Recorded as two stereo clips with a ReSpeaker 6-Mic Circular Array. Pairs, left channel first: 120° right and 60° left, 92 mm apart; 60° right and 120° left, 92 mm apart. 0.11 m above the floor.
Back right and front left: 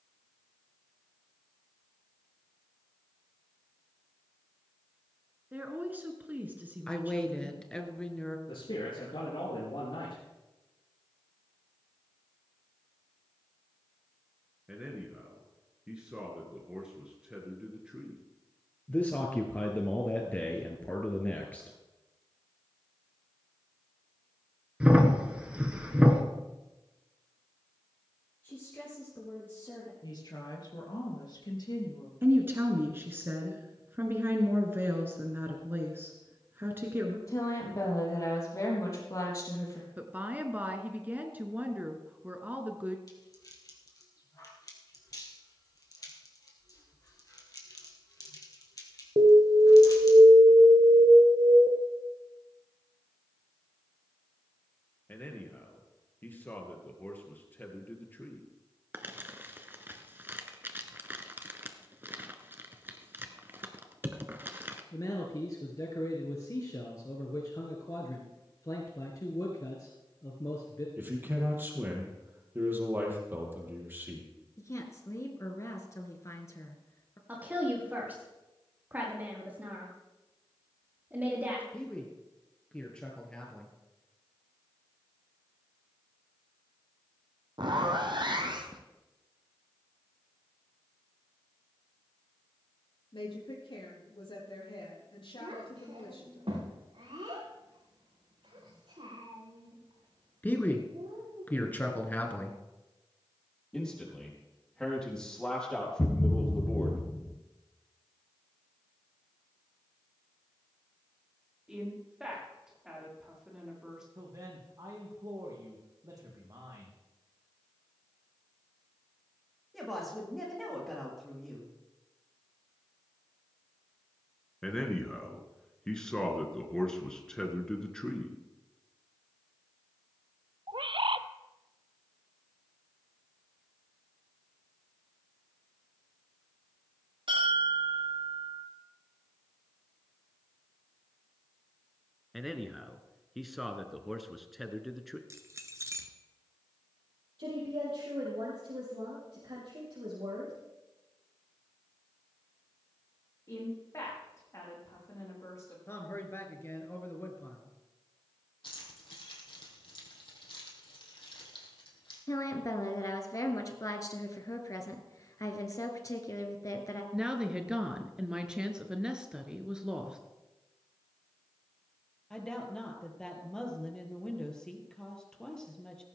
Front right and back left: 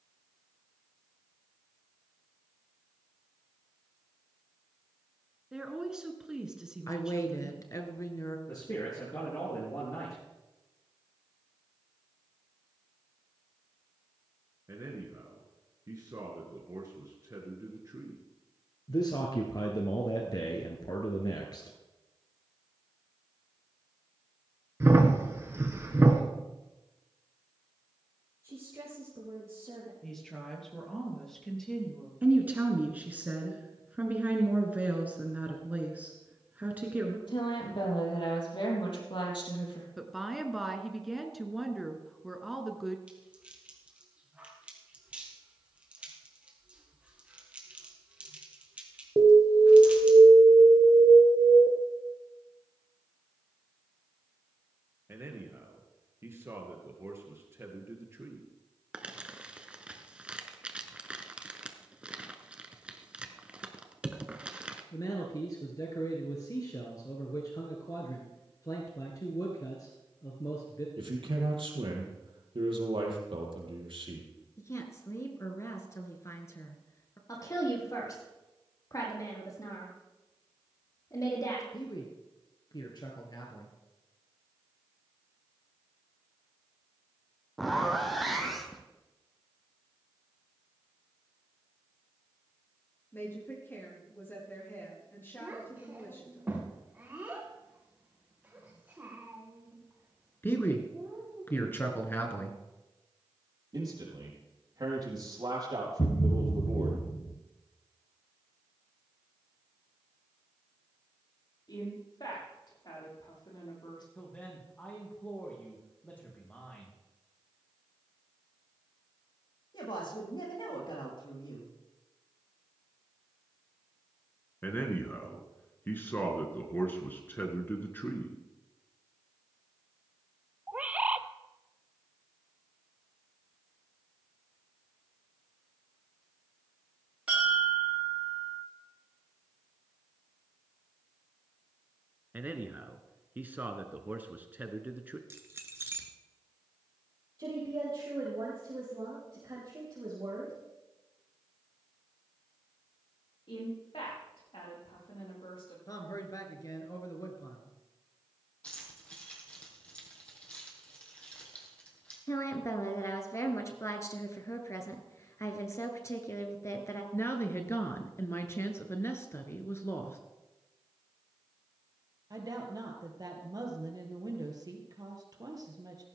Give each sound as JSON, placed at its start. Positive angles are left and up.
{"t": 5.5, "sound": "a woman speaking", "azimuth_deg": 55, "distance_m": 1.7}
{"t": 6.9, "sound": "a woman speaking", "azimuth_deg": -45, "distance_m": 1.5}
{"t": 8.5, "sound": "a man speaking", "azimuth_deg": -105, "distance_m": 5.0}
{"t": 14.7, "sound": "a man speaking", "azimuth_deg": 130, "distance_m": 2.0}
{"t": 18.9, "sound": "a man speaking", "azimuth_deg": -55, "distance_m": 1.6}
{"t": 24.8, "sound": "a crack", "azimuth_deg": 120, "distance_m": 1.8}
{"t": 28.4, "sound": "a woman speaking", "azimuth_deg": 175, "distance_m": 4.0}
{"t": 30.0, "sound": "a woman speaking", "azimuth_deg": -140, "distance_m": 3.0}
{"t": 32.2, "sound": "a woman speaking", "azimuth_deg": 75, "distance_m": 1.6}
{"t": 37.3, "sound": "a woman speaking", "azimuth_deg": -75, "distance_m": 4.0}
{"t": 40.0, "sound": "a woman speaking", "azimuth_deg": 30, "distance_m": 1.3}
{"t": 43.1, "sound": "a rattle", "azimuth_deg": -165, "distance_m": 2.5}
{"t": 49.2, "sound": "an alarm", "azimuth_deg": 60, "distance_m": 2.5}
{"t": 55.1, "sound": "a man speaking", "azimuth_deg": 175, "distance_m": 2.5}
{"t": 58.9, "sound": "crumpling", "azimuth_deg": 60, "distance_m": 1.1}
{"t": 64.9, "sound": "a man speaking", "azimuth_deg": -90, "distance_m": 2.0}
{"t": 71.0, "sound": "a man speaking", "azimuth_deg": 125, "distance_m": 3.5}
{"t": 74.6, "sound": "a woman speaking", "azimuth_deg": -90, "distance_m": 2.0}
{"t": 77.3, "sound": "a woman speaking", "azimuth_deg": -10, "distance_m": 5.0}
{"t": 81.7, "sound": "a man speaking", "azimuth_deg": -45, "distance_m": 2.0}
{"t": 87.6, "sound": "a zipper", "azimuth_deg": 30, "distance_m": 1.5}
{"t": 93.1, "sound": "a woman speaking", "azimuth_deg": -120, "distance_m": 4.5}
{"t": 95.4, "sound": "a child speaking", "azimuth_deg": 50, "distance_m": 5.0}
{"t": 100.4, "sound": "a man speaking", "azimuth_deg": -80, "distance_m": 1.7}
{"t": 103.7, "sound": "a man speaking", "azimuth_deg": 160, "distance_m": 4.5}
{"t": 106.0, "sound": "a thud", "azimuth_deg": -65, "distance_m": 1.2}
{"t": 111.7, "sound": "a woman speaking", "azimuth_deg": -25, "distance_m": 6.0}
{"t": 114.2, "sound": "a man speaking", "azimuth_deg": 15, "distance_m": 4.5}
{"t": 119.7, "sound": "a woman speaking", "azimuth_deg": -30, "distance_m": 6.5}
{"t": 124.6, "sound": "a man speaking", "azimuth_deg": -50, "distance_m": 1.8}
{"t": 130.7, "sound": "a bird", "azimuth_deg": 45, "distance_m": 0.6}
{"t": 137.3, "sound": "a bell", "azimuth_deg": 45, "distance_m": 7.5}
{"t": 142.3, "sound": "a man speaking", "azimuth_deg": 145, "distance_m": 1.1}
{"t": 145.3, "sound": "keys jangling", "azimuth_deg": 80, "distance_m": 1.1}
{"t": 147.4, "sound": "a woman speaking", "azimuth_deg": 75, "distance_m": 3.5}
{"t": 153.5, "sound": "a woman speaking", "azimuth_deg": -70, "distance_m": 6.0}
{"t": 155.9, "sound": "a man speaking", "azimuth_deg": -70, "distance_m": 1.8}
{"t": 158.6, "sound": "keys jangling", "azimuth_deg": -135, "distance_m": 3.0}
{"t": 162.3, "sound": "a woman speaking", "azimuth_deg": -95, "distance_m": 1.6}
{"t": 167.1, "sound": "a woman speaking", "azimuth_deg": -15, "distance_m": 1.4}
{"t": 172.3, "sound": "a woman speaking", "azimuth_deg": 160, "distance_m": 2.5}